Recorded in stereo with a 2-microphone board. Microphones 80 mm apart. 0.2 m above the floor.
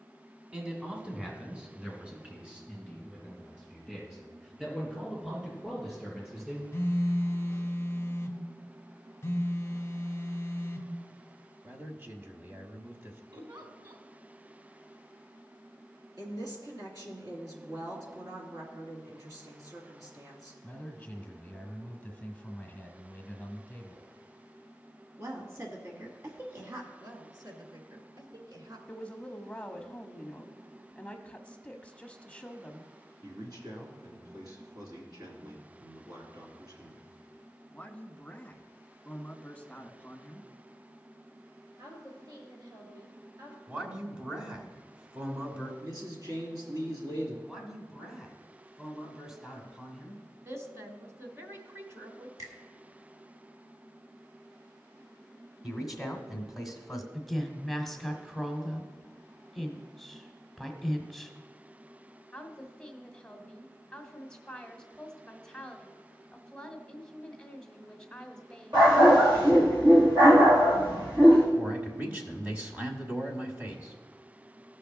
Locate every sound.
0.5 s a man speaking: 15° right (ahead or behind), 1.4 m; by 6.6 s 10° right (ahead or behind), 5.5 m
6.7 s a phone buzzing: 35° left (ahead or behind), 0.6 m
11.6 s a man speaking: 25° right (ahead or behind), 1.0 m
13.3 s a giggle: 50° right (ahead or behind), 1.4 m
16.2 s a woman speaking: 50° right (ahead or behind), 2.5 m
20.6 s a man speaking: 20° left (ahead or behind), 1.4 m
25.2 s a woman speaking: 35° right (ahead or behind), 1.4 m
27.0 s a woman speaking: 60° right (ahead or behind), 1.8 m
28.9 s a woman speaking: 15° left (ahead or behind), 1.0 m
33.2 s a man speaking: 55° right (ahead or behind), 3 m
37.7 s a man speaking: 15° left (ahead or behind), 1.3 m
41.8 s a woman speaking: 65° right (ahead or behind), 3.5 m
43.7 s a man speaking: 15° right (ahead or behind), 1.4 m
45.8 s a man speaking: 55° right (ahead or behind), 3 m
47.5 s a man speaking: 5° right (ahead or behind), 1.5 m
50.5 s a woman speaking: 35° right (ahead or behind), 1.2 m
52.4 s a finger snap: 50° right (ahead or behind), 1.8 m
55.6 s a man speaking: 5° right (ahead or behind), 1.4 m
57.1 s a woman speaking: centre (ahead or behind), 1.0 m
62.3 s a woman speaking: 10° left (ahead or behind), 1.0 m
68.7 s a dog barking: 65° right (ahead or behind), 3.5 m
71.5 s a man speaking: 20° right (ahead or behind), 1.3 m